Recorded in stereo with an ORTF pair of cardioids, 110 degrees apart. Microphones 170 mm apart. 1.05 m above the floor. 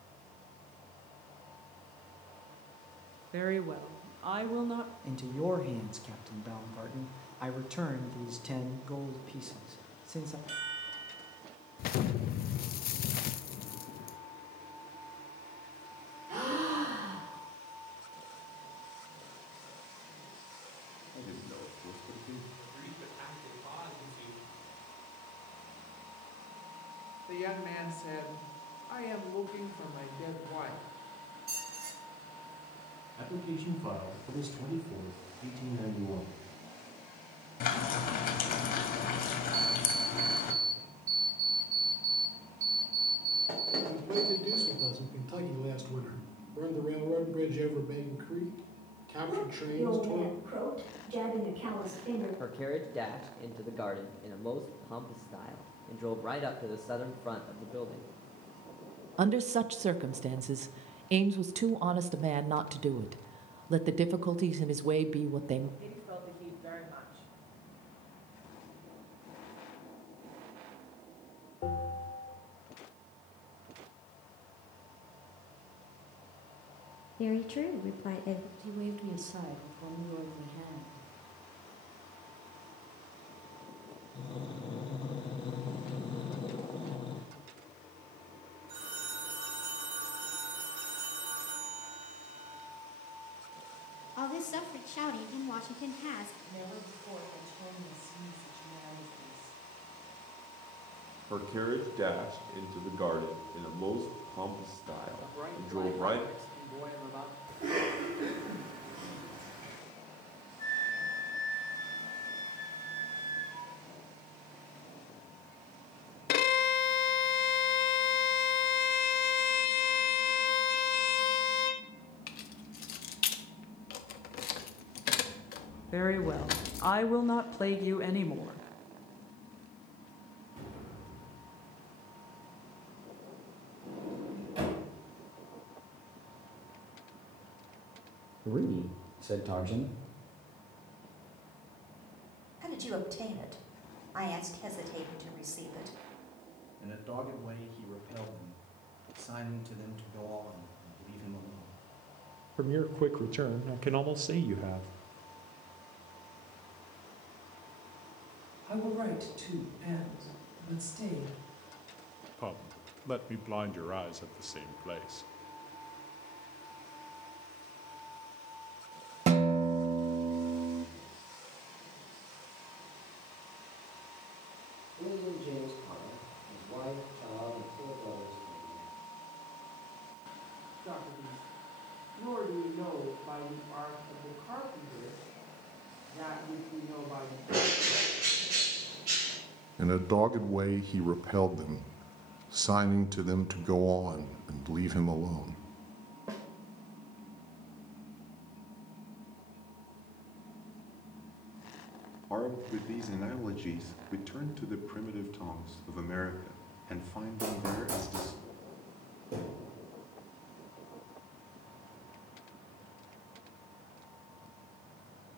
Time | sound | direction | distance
3.3 | a woman speaking | 65° right | 0.7 m
5.0 | a man speaking | 5° right | 1.1 m
10.5 | a chime | 45° right | 2 m
11.8 | an explosion | 60° left | 0.7 m
16.3 | a gasp | 50° right | 3.5 m
21.1 | a man speaking | 70° left | 1.8 m
22.6 | a man speaking | 65° right | 4.5 m
27.3 | a woman speaking | 70° left | 2.0 m
31.5 | a squeak | 65° right | 2 m
33.2 | a man speaking | 30° right | 3.5 m
37.6 | frying | 60° left | 2 m
39.5 | an alarm clock | 60° right | 2.5 m
43.9 | a man speaking | 25° right | 2.5 m
49.3 | a woman speaking | 50° right | 5.5 m
52.4 | a man speaking | straight ahead | 1.0 m
59.2 | a woman speaking | 45° right | 0.7 m
65.8 | a woman speaking | 50° right | 2.5 m
71.6 | a bell | 55° left | 1.7 m
77.2 | a woman speaking | 55° left | 0.9 m
78.6 | a woman speaking | 50° right | 1.3 m
84.1 | breathing | 30° left | 1.0 m
88.7 | a phone ringing | 55° right | 2.5 m
94.2 | a woman speaking | 50° left | 1.5 m
96.5 | a woman speaking | 70° right | 5 m
101.3 | a man speaking | 25° right | 1.6 m
105.2 | a man speaking | 15° right | 2 m
107.5 | a cough | 55° right | 5.5 m
110.6 | a flute | 50° right | 4 m
116.3 | a violin | 65° left | 0.8 m
122.3 | keys jangling | 60° left | 1.0 m
125.9 | a woman speaking | 15° left | 1.0 m
130.6 | an explosion | 45° right | 4.5 m
133.8 | a sliding door | 35° right | 4 m
138.4 | a man speaking | 30° right | 1.1 m
142.6 | a woman speaking | 20° right | 2.5 m
146.8 | a man speaking | 40° right | 2.5 m
152.6 | a man speaking | 55° right | 0.8 m
158.7 | a woman speaking | 50° right | 4.5 m
162.4 | a man speaking | 5° right | 0.7 m
169.3 | a guitar | 45° right | 1.1 m
175.0 | a man speaking | 65° right | 6.5 m
180.8 | a man speaking | 30° right | 2.5 m
187.5 | a bird | 60° right | 4.5 m
189.8 | a man speaking | 25° right | 0.7 m
196.3 | a snare drum | 20° right | 1.7 m
202.3 | a man speaking | 5° left | 1.6 m
207.4 | running footsteps | 55° right | 4 m
209.3 | a thud | 60° right | 5.5 m